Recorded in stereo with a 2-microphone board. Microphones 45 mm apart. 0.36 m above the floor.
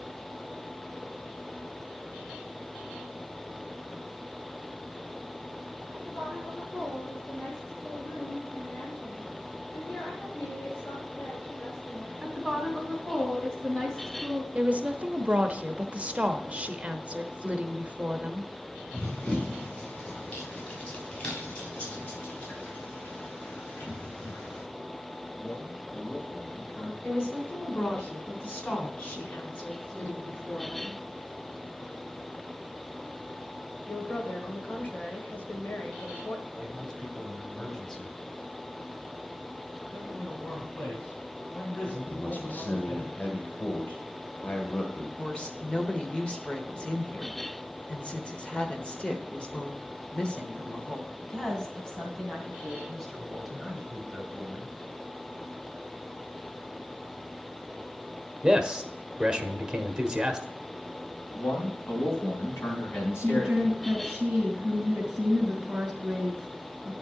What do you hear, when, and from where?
5.9 s a woman speaking: 50° left (ahead or behind), 4.5 m
12.2 s a woman speaking: 5° right (ahead or behind), 3 m
14.6 s a woman speaking: 30° right (ahead or behind), 0.9 m
18.9 s running footsteps: 25° left (ahead or behind), 3 m; by 24.7 s 45° left (ahead or behind), 7 m
25.3 s a man speaking: 60° left (ahead or behind), 4 m
27.0 s a woman speaking: 35° left (ahead or behind), 3 m
33.9 s a woman speaking: 40° left (ahead or behind), 1.3 m
36.5 s a man speaking: 15° left (ahead or behind), 1.9 m
39.9 s a man speaking: 35° left (ahead or behind), 4 m
42.1 s a man speaking: 40° left (ahead or behind), 1.3 m
45.2 s a woman speaking: 20° left (ahead or behind), 1.3 m
51.2 s a woman speaking: 15° left (ahead or behind), 2.5 m
52.9 s a man speaking: 5° left (ahead or behind), 3.5 m
58.4 s a man speaking: 15° right (ahead or behind), 1.1 m
61.3 s a man speaking: 70° left (ahead or behind), 3 m
63.2 s a woman speaking: 5° right (ahead or behind), 2.5 m